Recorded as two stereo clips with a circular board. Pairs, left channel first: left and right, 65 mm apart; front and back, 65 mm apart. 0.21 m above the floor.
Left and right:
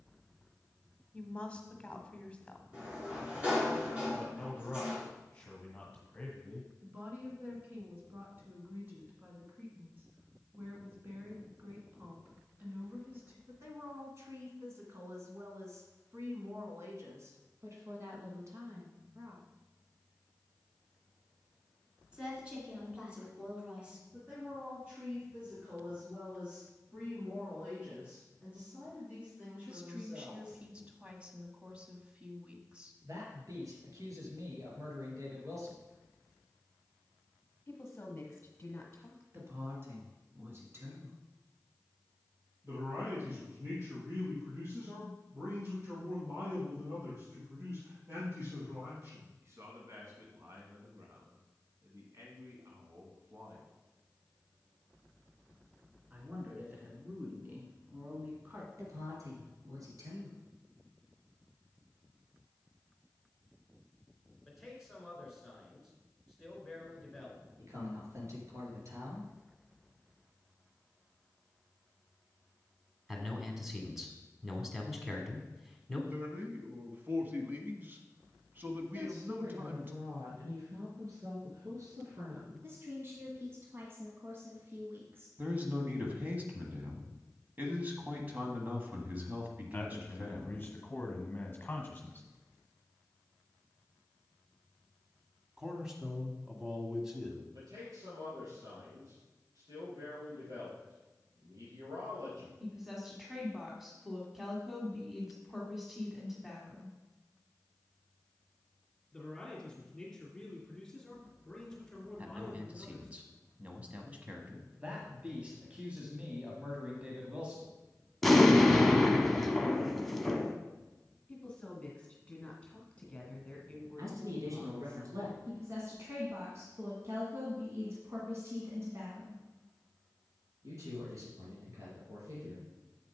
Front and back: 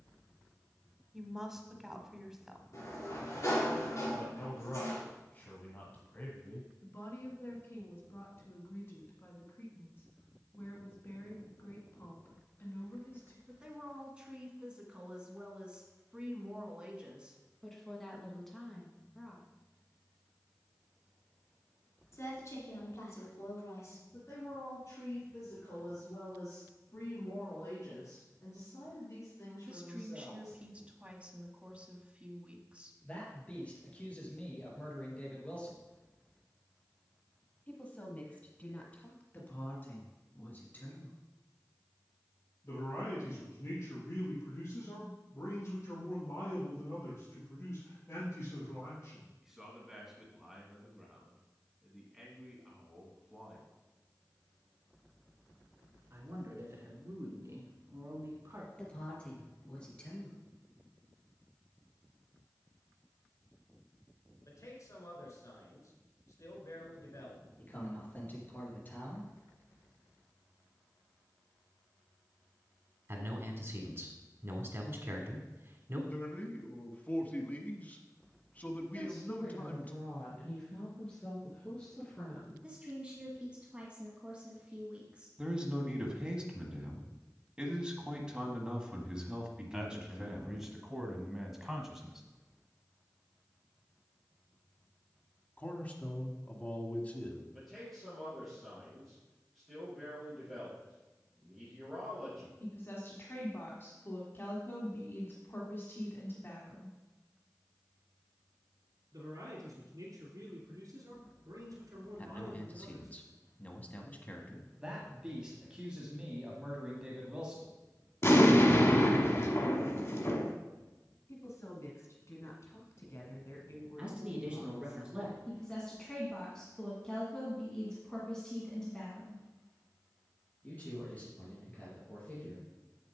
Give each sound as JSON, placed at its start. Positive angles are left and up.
{"t": 1.1, "sound": "a woman speaking", "azimuth_deg": 110, "distance_m": 1.0}
{"t": 2.7, "sound": "a sliding door", "azimuth_deg": -25, "distance_m": 3.0}
{"t": 4.1, "sound": "a man speaking", "azimuth_deg": 30, "distance_m": 1.5}
{"t": 6.8, "sound": "a woman speaking", "azimuth_deg": -40, "distance_m": 1.8}
{"t": 13.5, "sound": "a woman speaking", "azimuth_deg": -110, "distance_m": 1.9}
{"t": 17.6, "sound": "a woman speaking", "azimuth_deg": -85, "distance_m": 2.0}
{"t": 22.1, "sound": "a woman speaking", "azimuth_deg": -20, "distance_m": 2.5}
{"t": 24.1, "sound": "a woman speaking", "azimuth_deg": -35, "distance_m": 3.5}
{"t": 29.7, "sound": "a woman speaking", "azimuth_deg": -140, "distance_m": 1.2}
{"t": 33.0, "sound": "a man speaking", "azimuth_deg": -65, "distance_m": 3.0}
{"t": 37.7, "sound": "a woman speaking", "azimuth_deg": 45, "distance_m": 1.2}
{"t": 39.3, "sound": "a woman speaking", "azimuth_deg": -50, "distance_m": 2.5}
{"t": 42.6, "sound": "a man speaking", "azimuth_deg": -50, "distance_m": 4.5}
{"t": 49.4, "sound": "a man speaking", "azimuth_deg": -100, "distance_m": 2.0}
{"t": 56.1, "sound": "a man speaking", "azimuth_deg": -150, "distance_m": 2.0}
{"t": 58.8, "sound": "a woman speaking", "azimuth_deg": -70, "distance_m": 3.5}
{"t": 64.5, "sound": "a man speaking", "azimuth_deg": -5, "distance_m": 3.0}
{"t": 67.6, "sound": "a man speaking", "azimuth_deg": -55, "distance_m": 3.0}
{"t": 73.1, "sound": "a man speaking", "azimuth_deg": -175, "distance_m": 1.6}
{"t": 76.1, "sound": "a man speaking", "azimuth_deg": -50, "distance_m": 1.3}
{"t": 78.9, "sound": "a woman speaking", "azimuth_deg": -70, "distance_m": 3.0}
{"t": 82.6, "sound": "a woman speaking", "azimuth_deg": -115, "distance_m": 1.3}
{"t": 85.4, "sound": "a man speaking", "azimuth_deg": -120, "distance_m": 1.3}
{"t": 89.7, "sound": "a man speaking", "azimuth_deg": 110, "distance_m": 1.4}
{"t": 95.6, "sound": "a man speaking", "azimuth_deg": -20, "distance_m": 1.3}
{"t": 97.5, "sound": "a man speaking", "azimuth_deg": -90, "distance_m": 4.5}
{"t": 102.6, "sound": "a woman speaking", "azimuth_deg": -10, "distance_m": 1.5}
{"t": 109.1, "sound": "a man speaking", "azimuth_deg": 170, "distance_m": 2.5}
{"t": 112.2, "sound": "a man speaking", "azimuth_deg": -40, "distance_m": 1.2}
{"t": 114.8, "sound": "a man speaking", "azimuth_deg": -125, "distance_m": 1.5}
{"t": 118.2, "sound": "an explosion", "azimuth_deg": 0, "distance_m": 1.0}
{"t": 121.3, "sound": "a woman speaking", "azimuth_deg": 20, "distance_m": 1.5}
{"t": 124.0, "sound": "a man speaking", "azimuth_deg": -110, "distance_m": 2.5}
{"t": 125.5, "sound": "a woman speaking", "azimuth_deg": -75, "distance_m": 1.7}
{"t": 130.6, "sound": "a man speaking", "azimuth_deg": -60, "distance_m": 4.0}